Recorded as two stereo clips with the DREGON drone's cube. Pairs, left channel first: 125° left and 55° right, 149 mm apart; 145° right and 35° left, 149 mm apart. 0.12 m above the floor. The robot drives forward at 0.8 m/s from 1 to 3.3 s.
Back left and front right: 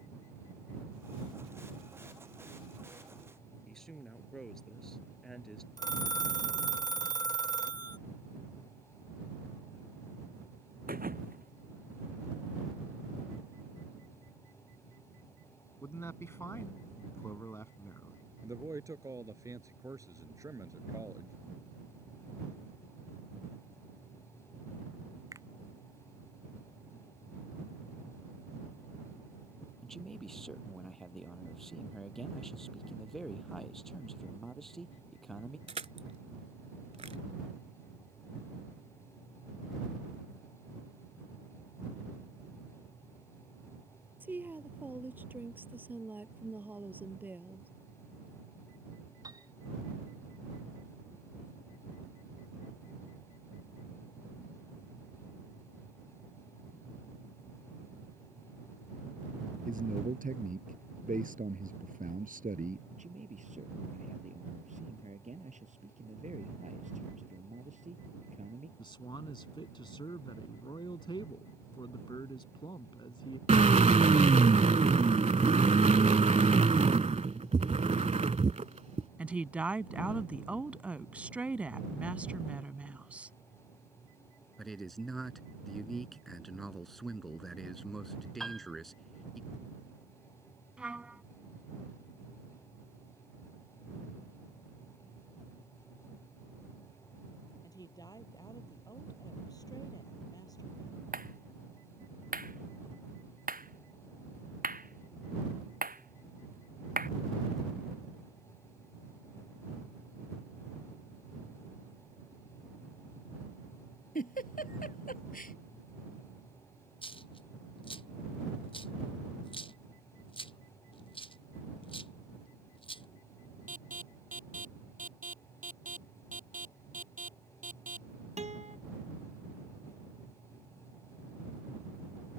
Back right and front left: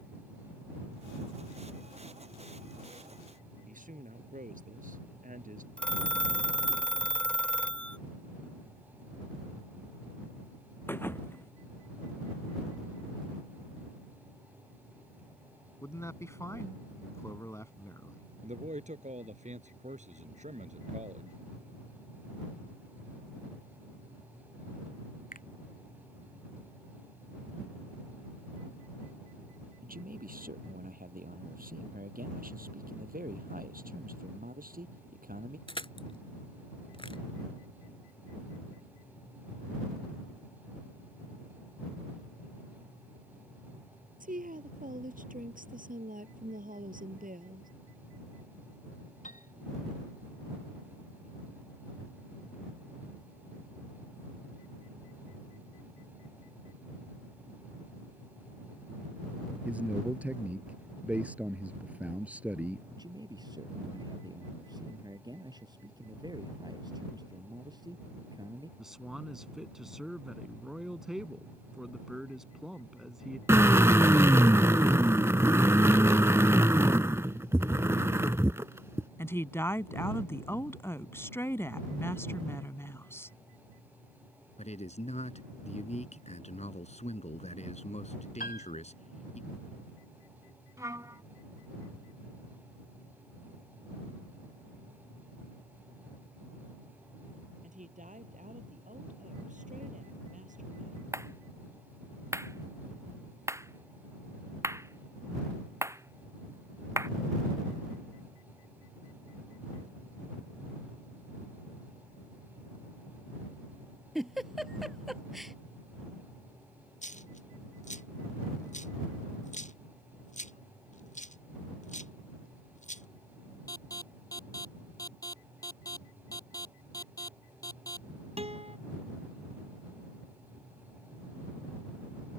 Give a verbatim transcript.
He soon outgrows this and is... Wouldn't that be fine? Clover laughed merrily. The boy took all the fancy courses in Sherman's at college. And you may be certain when I have the honor of seeing her again, I shall speak in the very highest terms of her modesty, economy... See how the foliage drinks the sunlight from the hollows and dales. His noble technique, based on his profound study. But you may be certain when I have the honor of seeing her again, I shall speak in the very highest terms of her modesty, economy. The swan is fit to serve at a royal table, for the bird is plump as he... And he dived out of the old oak straight at Master Meadow Mouse. But it is not the unique and novel swindle that is most dangerous. And he dived out of the old oak straight at Master Meadow.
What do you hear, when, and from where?
3.7 s a woman speaking: 40° left
5.8 s a phone ringing: 140° left
10.9 s a thud: 70° right
15.8 s a man speaking: 170° left
18.4 s a man speaking: 10° left
25.3 s a finger snap: 125° right
29.8 s a man speaking: 35° left
35.7 s crushing: 95° right
44.2 s a woman speaking: 20° left
49.2 s a piano: 120° right
59.6 s a man speaking: 45° right
62.9 s a man speaking: 25° right
68.8 s a man speaking: 120° left
73.5 s a drill: 35° right
79.2 s a woman speaking: 120° right
84.6 s a man speaking: 150° right
88.4 s a piano: 150° right
90.8 s a trumpet: 15° left
97.6 s a woman speaking: 60° left
101.1 s a clap: 35° right
114.2 s a giggle: 125° left
117.0 s a dropped coin: straight behind
123.7 s an alarm: 80° right
128.4 s a guitar: 15° right